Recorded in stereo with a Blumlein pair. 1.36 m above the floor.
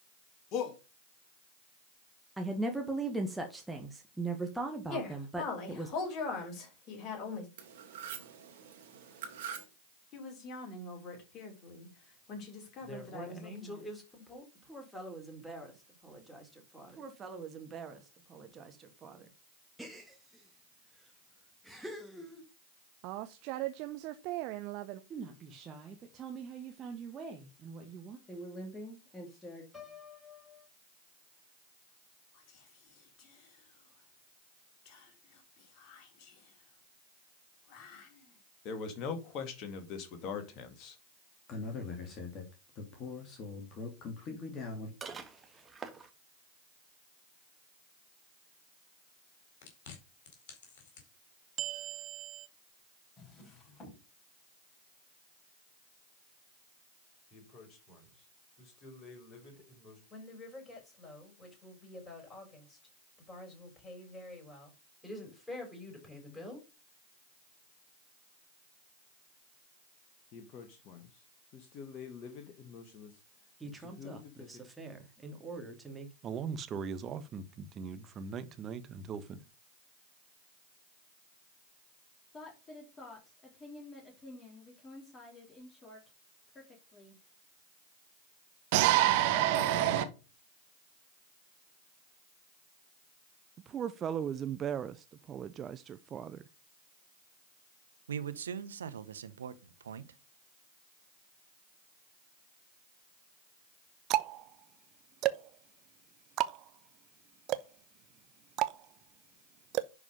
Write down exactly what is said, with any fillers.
Whoa. I had never believed in such things, never thought about Here, them, but Ollie, it was... hold your arms. You had only... He was yawning over it fearfully when she discovered Therefore, that I was an angel at... is... Poor, poor fellow is embarrassed, apologized her father. Poor fellow is embarrassed, apologized her father. All stratagems are fair in love and... Do not be shy, but tell me how you found your way and what you want. They were limping and stared... There was no question of this with Artense. Another letter said that the poor soul broke completely down when... He approached ones who still lay livid and most... When the river gets low, which will be about August, the bars will pay very well. It isn't fair for you to pay the bill. He approached ones who still lay livid and motionless. He trumped up this affair in order to make... A long story is often continued from night to night until fin. Thought fitted thought, opinion met opinion. We coincided, in short, perfectly. The poor fellow is embarrassed, apologized her father. We would soon settle this important point.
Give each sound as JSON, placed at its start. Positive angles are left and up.
{"t": 0.5, "sound": "a shout", "azimuth_deg": 35, "distance_m": 2.0}
{"t": 2.4, "sound": "a woman speaking", "azimuth_deg": -5, "distance_m": 1.7}
{"t": 4.9, "sound": "a woman speaking", "azimuth_deg": 35, "distance_m": 5.5}
{"t": 7.6, "sound": "cutlery clinking", "azimuth_deg": -55, "distance_m": 2.5}
{"t": 10.1, "sound": "a woman speaking", "azimuth_deg": 30, "distance_m": 5.0}
{"t": 12.8, "sound": "a man speaking", "azimuth_deg": 10, "distance_m": 4.0}
{"t": 14.6, "sound": "a woman speaking", "azimuth_deg": 5, "distance_m": 4.0}
{"t": 16.8, "sound": "a woman speaking", "azimuth_deg": -25, "distance_m": 2.5}
{"t": 19.8, "sound": "a gasp", "azimuth_deg": 0, "distance_m": 2.5}
{"t": 23.0, "sound": "a woman speaking", "azimuth_deg": -40, "distance_m": 0.7}
{"t": 25.1, "sound": "a woman speaking", "azimuth_deg": -25, "distance_m": 1.7}
{"t": 28.3, "sound": "a woman speaking", "azimuth_deg": 10, "distance_m": 2.5}
{"t": 29.7, "sound": "a piano", "azimuth_deg": 10, "distance_m": 6.5}
{"t": 32.3, "sound": "whispering", "azimuth_deg": 40, "distance_m": 3.5}
{"t": 38.6, "sound": "a man speaking", "azimuth_deg": 35, "distance_m": 2.5}
{"t": 41.5, "sound": "a man speaking", "azimuth_deg": 30, "distance_m": 3.0}
{"t": 45.0, "sound": "dishes clattering", "azimuth_deg": -15, "distance_m": 1.4}
{"t": 49.6, "sound": "chewing", "azimuth_deg": 50, "distance_m": 4.0}
{"t": 51.6, "sound": "a bell", "azimuth_deg": -30, "distance_m": 0.6}
{"t": 53.2, "sound": "a drawer", "azimuth_deg": 20, "distance_m": 5.0}
{"t": 57.3, "sound": "a man speaking", "azimuth_deg": 30, "distance_m": 6.0}
{"t": 60.1, "sound": "a woman speaking", "azimuth_deg": 20, "distance_m": 6.5}
{"t": 65.0, "sound": "a woman speaking", "azimuth_deg": 10, "distance_m": 5.5}
{"t": 70.3, "sound": "a man speaking", "azimuth_deg": 35, "distance_m": 1.7}
{"t": 73.6, "sound": "a man speaking", "azimuth_deg": -10, "distance_m": 2.5}
{"t": 76.2, "sound": "a man speaking", "azimuth_deg": -25, "distance_m": 1.3}
{"t": 82.3, "sound": "a woman speaking", "azimuth_deg": 20, "distance_m": 4.0}
{"t": 88.7, "sound": "a shout", "azimuth_deg": -50, "distance_m": 1.4}
{"t": 93.6, "sound": "a woman speaking", "azimuth_deg": -25, "distance_m": 0.6}
{"t": 98.1, "sound": "a man speaking", "azimuth_deg": -65, "distance_m": 1.1}
{"t": 104.1, "sound": "ticking", "azimuth_deg": -35, "distance_m": 0.7}